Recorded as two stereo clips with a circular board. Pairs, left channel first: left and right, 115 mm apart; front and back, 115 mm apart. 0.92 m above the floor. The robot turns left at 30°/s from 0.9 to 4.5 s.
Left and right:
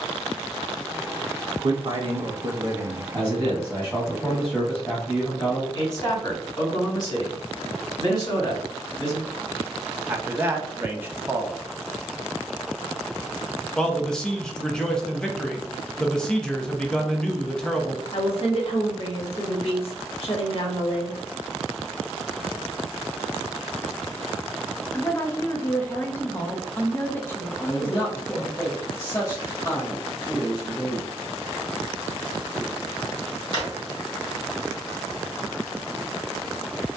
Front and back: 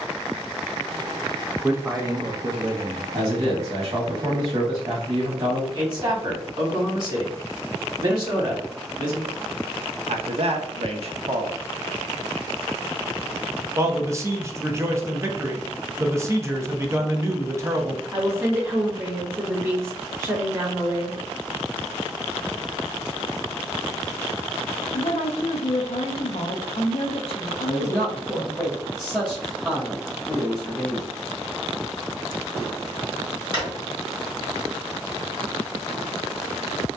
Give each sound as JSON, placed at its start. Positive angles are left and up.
{"t": 1.6, "sound": "a man speaking", "azimuth_deg": -105, "distance_m": 0.7}
{"t": 3.1, "sound": "a man speaking", "azimuth_deg": -160, "distance_m": 1.3}
{"t": 5.7, "sound": "a woman speaking", "azimuth_deg": 140, "distance_m": 1.5}
{"t": 10.1, "sound": "a man speaking", "azimuth_deg": -160, "distance_m": 0.6}
{"t": 13.8, "sound": "a man speaking", "azimuth_deg": 165, "distance_m": 0.5}
{"t": 18.1, "sound": "a woman speaking", "azimuth_deg": 115, "distance_m": 1.1}
{"t": 24.9, "sound": "a woman speaking", "azimuth_deg": 20, "distance_m": 0.6}
{"t": 27.7, "sound": "a man speaking", "azimuth_deg": 80, "distance_m": 0.8}
{"t": 33.5, "sound": "a drawer", "azimuth_deg": 135, "distance_m": 1.3}